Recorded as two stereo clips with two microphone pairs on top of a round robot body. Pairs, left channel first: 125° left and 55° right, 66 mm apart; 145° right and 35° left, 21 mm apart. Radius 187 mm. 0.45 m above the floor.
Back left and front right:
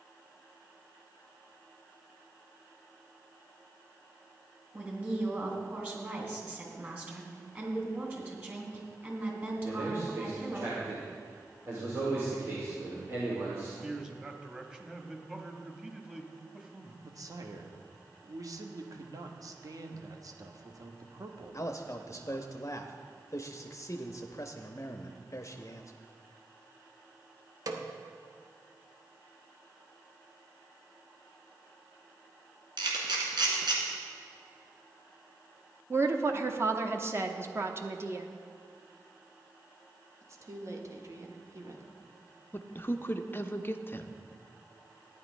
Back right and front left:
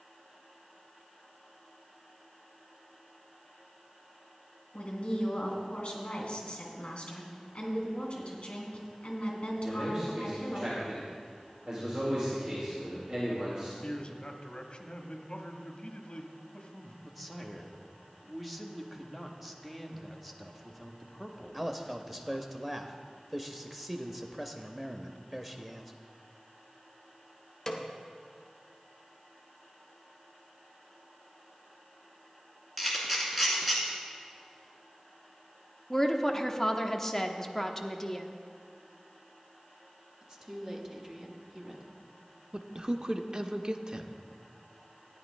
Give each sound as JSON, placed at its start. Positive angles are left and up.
{"t": 4.7, "sound": "a woman speaking", "azimuth_deg": -110, "distance_m": 3.0}
{"t": 9.6, "sound": "a man speaking", "azimuth_deg": -15, "distance_m": 2.5}
{"t": 13.8, "sound": "a man speaking", "azimuth_deg": -125, "distance_m": 1.3}
{"t": 17.1, "sound": "a man speaking", "azimuth_deg": -55, "distance_m": 1.3}
{"t": 21.5, "sound": "a man speaking", "azimuth_deg": 110, "distance_m": 0.8}
{"t": 27.7, "sound": "a snare drum", "azimuth_deg": -80, "distance_m": 1.1}
{"t": 32.8, "sound": "a camera shutter", "azimuth_deg": -45, "distance_m": 2.0}
{"t": 35.9, "sound": "a woman speaking", "azimuth_deg": -80, "distance_m": 1.1}
{"t": 40.2, "sound": "a woman speaking", "azimuth_deg": -30, "distance_m": 1.5}
{"t": 42.5, "sound": "a man speaking", "azimuth_deg": 70, "distance_m": 0.8}